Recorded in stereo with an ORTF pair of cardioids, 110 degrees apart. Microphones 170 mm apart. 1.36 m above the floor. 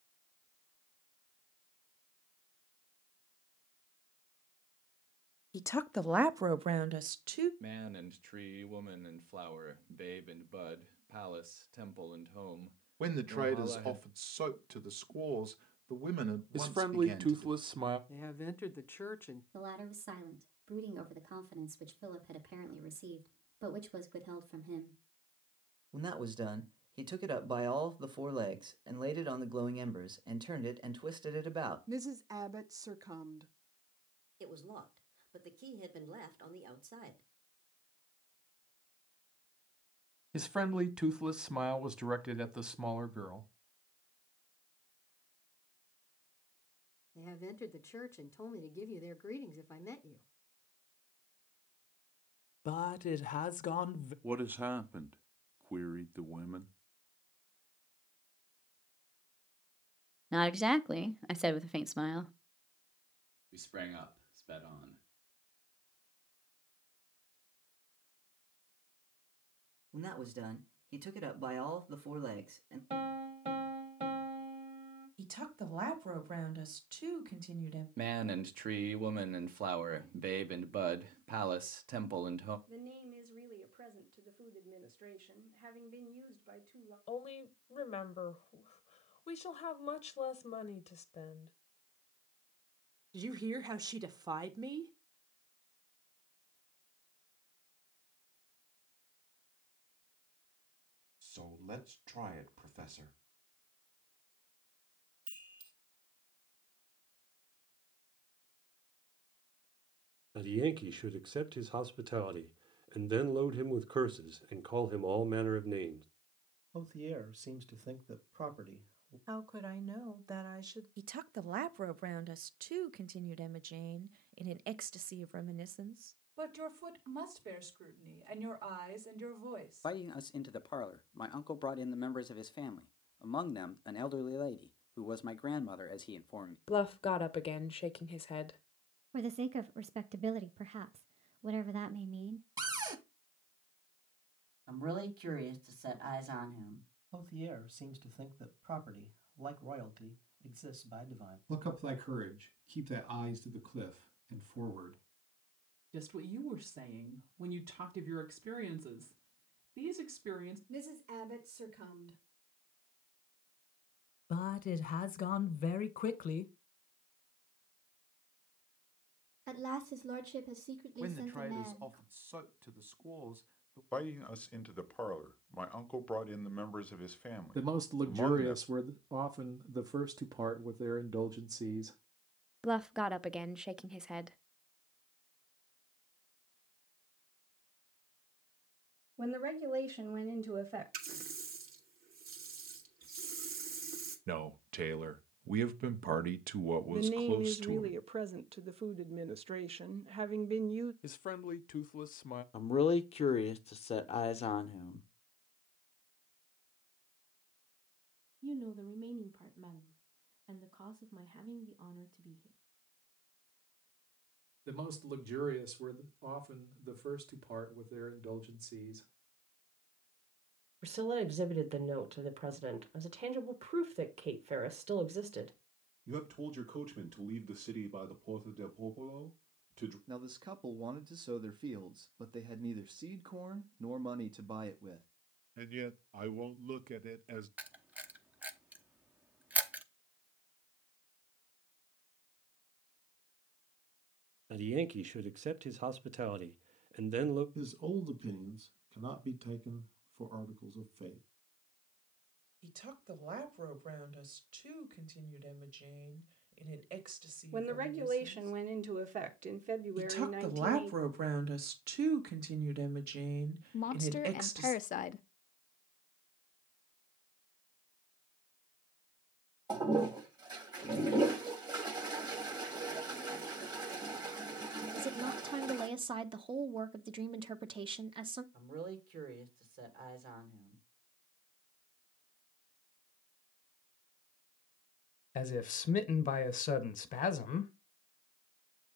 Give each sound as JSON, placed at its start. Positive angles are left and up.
{"t": 5.5, "sound": "a woman speaking", "azimuth_deg": 25, "distance_m": 0.6}
{"t": 7.6, "sound": "a man speaking", "azimuth_deg": -60, "distance_m": 1.0}
{"t": 13.0, "sound": "a man speaking", "azimuth_deg": -70, "distance_m": 0.9}
{"t": 16.5, "sound": "a man speaking", "azimuth_deg": -30, "distance_m": 0.9}
{"t": 18.1, "sound": "a woman speaking", "azimuth_deg": 15, "distance_m": 0.7}
{"t": 19.5, "sound": "a woman speaking", "azimuth_deg": -70, "distance_m": 1.7}
{"t": 25.9, "sound": "a man speaking", "azimuth_deg": -25, "distance_m": 1.1}
{"t": 31.9, "sound": "a woman speaking", "azimuth_deg": -20, "distance_m": 0.7}
{"t": 34.4, "sound": "a woman speaking", "azimuth_deg": -55, "distance_m": 1.8}
{"t": 40.3, "sound": "a man speaking", "azimuth_deg": -5, "distance_m": 1.0}
{"t": 47.1, "sound": "a woman speaking", "azimuth_deg": 15, "distance_m": 0.8}
{"t": 52.6, "sound": "a man speaking", "azimuth_deg": 50, "distance_m": 0.6}
{"t": 54.2, "sound": "a man speaking", "azimuth_deg": -10, "distance_m": 0.6}
{"t": 60.3, "sound": "a woman speaking", "azimuth_deg": -5, "distance_m": 0.5}
{"t": 63.5, "sound": "a man speaking", "azimuth_deg": -65, "distance_m": 1.7}
{"t": 69.9, "sound": "a man speaking", "azimuth_deg": -65, "distance_m": 1.4}
{"t": 72.9, "sound": "a piano", "azimuth_deg": -35, "distance_m": 1.4}
{"t": 75.2, "sound": "a woman speaking", "azimuth_deg": -60, "distance_m": 2.0}
{"t": 78.0, "sound": "a man speaking", "azimuth_deg": -60, "distance_m": 1.2}
{"t": 82.7, "sound": "a woman speaking", "azimuth_deg": -55, "distance_m": 1.8}
{"t": 87.1, "sound": "a woman speaking", "azimuth_deg": 40, "distance_m": 0.9}
{"t": 93.1, "sound": "a woman speaking", "azimuth_deg": -25, "distance_m": 0.9}
{"t": 101.2, "sound": "a man speaking", "azimuth_deg": -50, "distance_m": 1.9}
{"t": 105.3, "sound": "a chime", "azimuth_deg": -60, "distance_m": 2.0}
{"t": 110.3, "sound": "a man speaking", "azimuth_deg": -30, "distance_m": 1.0}
{"t": 116.7, "sound": "a man speaking", "azimuth_deg": -45, "distance_m": 1.6}
{"t": 119.3, "sound": "a woman speaking", "azimuth_deg": -20, "distance_m": 1.1}
{"t": 121.0, "sound": "a woman speaking", "azimuth_deg": -65, "distance_m": 0.6}
{"t": 126.4, "sound": "a woman speaking", "azimuth_deg": -70, "distance_m": 2.0}
{"t": 129.8, "sound": "a man speaking", "azimuth_deg": 25, "distance_m": 0.6}
{"t": 136.7, "sound": "a woman speaking", "azimuth_deg": 35, "distance_m": 0.9}
{"t": 139.1, "sound": "a woman speaking", "azimuth_deg": -40, "distance_m": 0.5}
{"t": 142.6, "sound": "a cupboard door", "azimuth_deg": -25, "distance_m": 1.2}
{"t": 144.7, "sound": "a man speaking", "azimuth_deg": -65, "distance_m": 2.0}
{"t": 147.1, "sound": "a man speaking", "azimuth_deg": -50, "distance_m": 2.0}
{"t": 151.5, "sound": "a man speaking", "azimuth_deg": -50, "distance_m": 2.5}
{"t": 155.9, "sound": "a woman speaking", "azimuth_deg": -55, "distance_m": 1.5}
{"t": 160.7, "sound": "a woman speaking", "azimuth_deg": -70, "distance_m": 2.0}
{"t": 164.3, "sound": "a man speaking", "azimuth_deg": 55, "distance_m": 1.0}
{"t": 169.5, "sound": "a woman speaking", "azimuth_deg": -70, "distance_m": 1.8}
{"t": 171.0, "sound": "a man speaking", "azimuth_deg": -10, "distance_m": 1.1}
{"t": 173.9, "sound": "a man speaking", "azimuth_deg": 10, "distance_m": 0.9}
{"t": 177.6, "sound": "a man speaking", "azimuth_deg": -25, "distance_m": 0.7}
{"t": 182.6, "sound": "a woman speaking", "azimuth_deg": -5, "distance_m": 0.5}
{"t": 189.2, "sound": "a woman speaking", "azimuth_deg": -35, "distance_m": 1.4}
{"t": 190.9, "sound": "a running tap", "azimuth_deg": -65, "distance_m": 1.7}
{"t": 194.3, "sound": "a man speaking", "azimuth_deg": -65, "distance_m": 0.8}
{"t": 196.9, "sound": "a woman speaking", "azimuth_deg": -35, "distance_m": 0.6}
{"t": 201.0, "sound": "a man speaking", "azimuth_deg": 55, "distance_m": 0.6}
{"t": 202.5, "sound": "a man speaking", "azimuth_deg": 40, "distance_m": 0.8}
{"t": 208.4, "sound": "a woman speaking", "azimuth_deg": -40, "distance_m": 1.7}
{"t": 214.7, "sound": "a man speaking", "azimuth_deg": -70, "distance_m": 1.8}
{"t": 220.8, "sound": "a woman speaking", "azimuth_deg": -40, "distance_m": 1.3}
{"t": 226.1, "sound": "a man speaking", "azimuth_deg": -45, "distance_m": 1.6}
{"t": 230.1, "sound": "a man speaking", "azimuth_deg": -30, "distance_m": 0.7}
{"t": 235.6, "sound": "a man speaking", "azimuth_deg": -55, "distance_m": 0.6}
{"t": 237.6, "sound": "a camera shutter", "azimuth_deg": -10, "distance_m": 0.7}
{"t": 244.5, "sound": "a man speaking", "azimuth_deg": -45, "distance_m": 0.7}
{"t": 247.6, "sound": "a man speaking", "azimuth_deg": -40, "distance_m": 1.8}
{"t": 252.6, "sound": "a woman speaking", "azimuth_deg": -50, "distance_m": 2.0}
{"t": 257.5, "sound": "a woman speaking", "azimuth_deg": -50, "distance_m": 1.3}
{"t": 260.0, "sound": "a woman speaking", "azimuth_deg": -70, "distance_m": 1.6}
{"t": 263.7, "sound": "a woman speaking", "azimuth_deg": 50, "distance_m": 0.6}
{"t": 269.7, "sound": "a toilet flushing", "azimuth_deg": -25, "distance_m": 1.2}
{"t": 274.9, "sound": "a woman speaking", "azimuth_deg": -30, "distance_m": 0.8}
{"t": 278.5, "sound": "a man speaking", "azimuth_deg": -60, "distance_m": 2.0}
{"t": 285.4, "sound": "a man speaking", "azimuth_deg": 50, "distance_m": 1.0}